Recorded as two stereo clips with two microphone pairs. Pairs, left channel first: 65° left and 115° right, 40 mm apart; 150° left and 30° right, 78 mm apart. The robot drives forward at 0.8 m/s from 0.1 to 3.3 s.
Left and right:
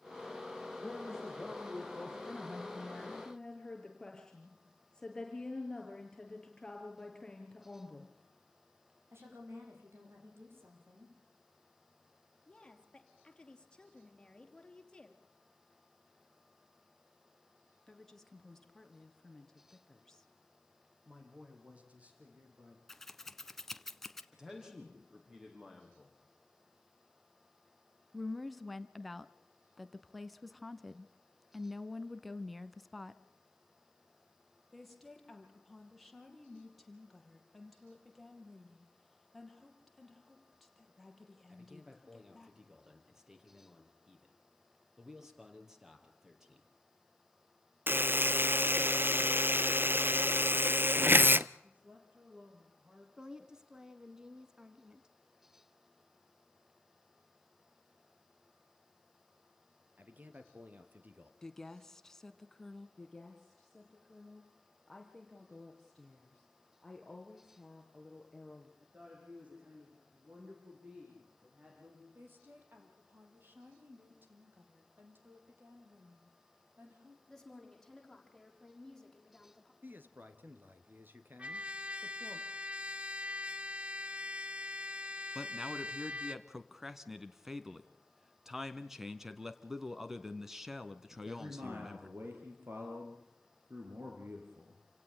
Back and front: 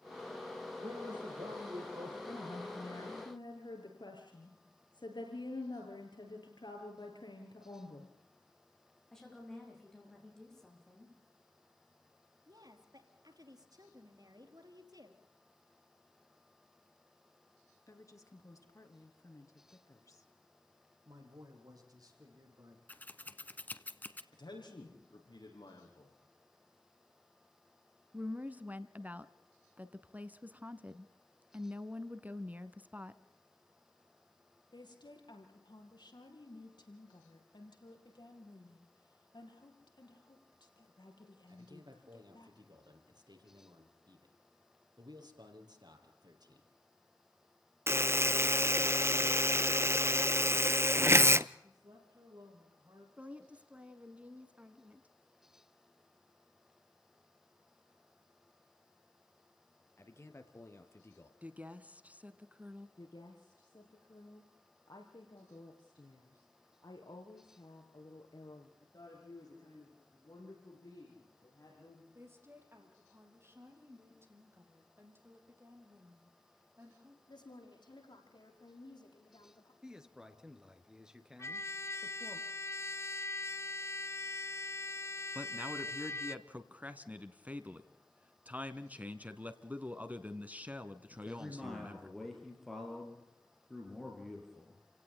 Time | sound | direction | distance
0.8 | a man speaking | 40° right | 8 m
2.3 | a woman speaking | 130° left | 7.5 m
9.1 | a woman speaking | 125° right | 8.5 m
12.5 | a woman speaking | 5° right | 3 m
17.9 | a woman speaking | 135° left | 2.5 m
21.1 | a man speaking | 65° right | 7 m
22.9 | scissors | 125° left | 1.1 m
24.3 | a man speaking | 165° left | 6.5 m
28.1 | a woman speaking | 15° right | 1.0 m
34.7 | a woman speaking | 150° left | 4.5 m
41.5 | a man speaking | 40° right | 4.5 m
47.9 | a buzzer | 85° right | 0.6 m
51.6 | a woman speaking | 70° right | 7.5 m
53.2 | a woman speaking | 70° right | 1.5 m
60.0 | a man speaking | 160° right | 2.5 m
61.4 | a woman speaking | 10° left | 1.2 m
63.0 | a woman speaking | 145° left | 3.5 m
68.8 | a woman speaking | 175° right | 6.5 m
72.2 | a woman speaking | 85° right | 5 m
77.3 | a woman speaking | 140° left | 6.5 m
79.8 | a man speaking | 110° right | 2.5 m
81.4 | a trumpet | 170° right | 1.0 m
85.3 | a man speaking | 45° right | 1.2 m
91.1 | a man speaking | 120° right | 3.5 m